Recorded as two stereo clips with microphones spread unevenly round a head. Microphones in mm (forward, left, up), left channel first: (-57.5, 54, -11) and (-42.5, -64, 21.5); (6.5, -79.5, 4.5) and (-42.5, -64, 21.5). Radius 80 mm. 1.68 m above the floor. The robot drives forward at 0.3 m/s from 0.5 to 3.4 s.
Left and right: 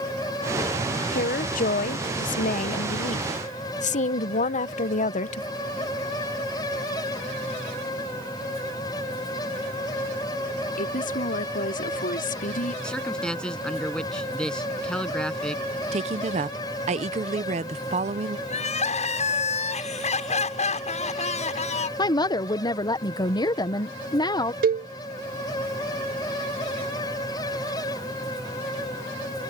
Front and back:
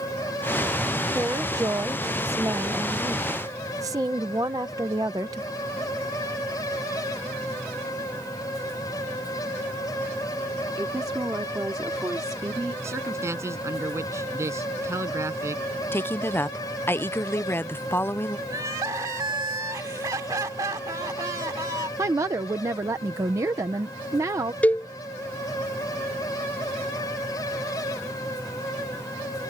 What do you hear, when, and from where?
1.1 s a woman speaking: 90° left; by 5.5 s 115° left
10.8 s a woman speaking: 100° left
12.8 s a man speaking: straight behind
15.9 s a woman speaking: 70° right
18.5 s crying: 125° left
22.0 s a woman speaking: 155° left
24.6 s a cowbell: 80° right